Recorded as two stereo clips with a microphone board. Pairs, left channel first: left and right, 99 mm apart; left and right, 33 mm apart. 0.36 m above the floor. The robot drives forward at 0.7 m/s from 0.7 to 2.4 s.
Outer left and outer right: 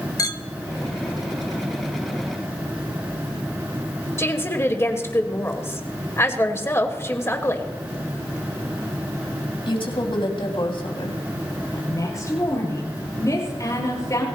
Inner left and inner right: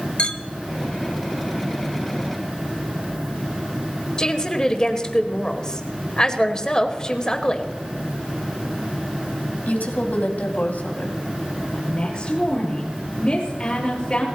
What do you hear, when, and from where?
0.2 s a clink: 40° left (ahead or behind), 0.8 m
4.2 s a woman speaking: 25° left (ahead or behind), 1.7 m
9.7 s a woman speaking: 60° left (ahead or behind), 2.5 m
11.7 s a woman speaking: 35° left (ahead or behind), 7 m